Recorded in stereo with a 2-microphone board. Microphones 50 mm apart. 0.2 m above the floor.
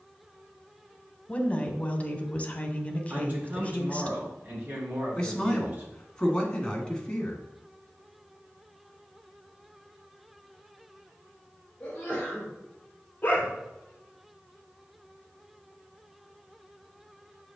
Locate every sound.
1.3 s a woman speaking: 25° left (ahead or behind), 1.0 m
3.1 s a man speaking: 35° right (ahead or behind), 3.5 m
5.2 s a man speaking: 20° left (ahead or behind), 1.5 m
11.8 s a sneeze: 25° left (ahead or behind), 3.5 m
13.2 s a dog barking: 40° left (ahead or behind), 2.0 m